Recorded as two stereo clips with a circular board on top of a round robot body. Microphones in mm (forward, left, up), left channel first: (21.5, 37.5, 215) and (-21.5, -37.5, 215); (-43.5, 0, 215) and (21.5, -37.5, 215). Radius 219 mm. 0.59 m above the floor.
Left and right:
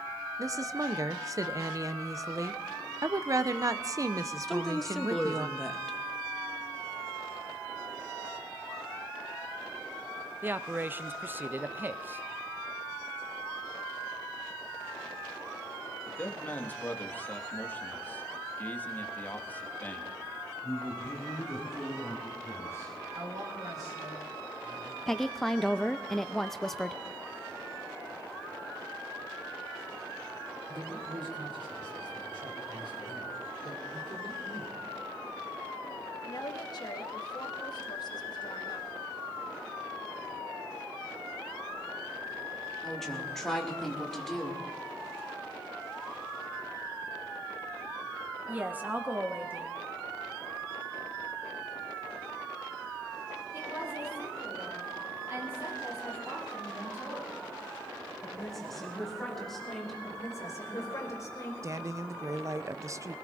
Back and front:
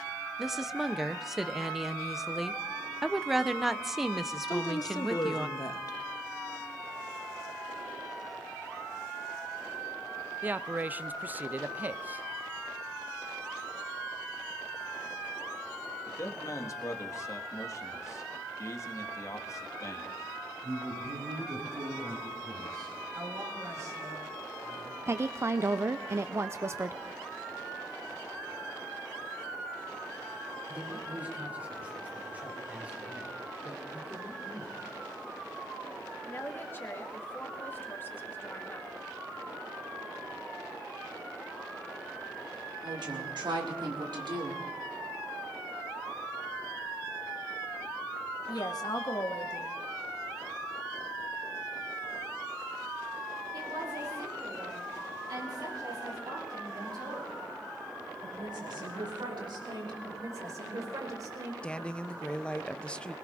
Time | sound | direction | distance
0.4 | a woman speaking | 115° right | 0.9 m
4.5 | a woman speaking | 145° left | 1.1 m
10.4 | a man speaking | 75° right | 0.6 m
16.1 | a man speaking | 125° left | 1.6 m
20.6 | a man speaking | straight ahead | 6 m
23.1 | a man speaking | 75° right | 5 m
25.1 | a woman speaking | 25° right | 0.8 m
30.7 | a man speaking | 100° right | 4 m
36.2 | a woman speaking | 90° left | 2 m
42.8 | a woman speaking | 25° right | 2.5 m
48.5 | a woman speaking | 170° left | 1.4 m
53.5 | a woman speaking | 60° right | 10 m
58.2 | a woman speaking | 25° right | 5.5 m
60.0 | a woman speaking | 5° left | 4.5 m
61.6 | a woman speaking | 140° right | 0.8 m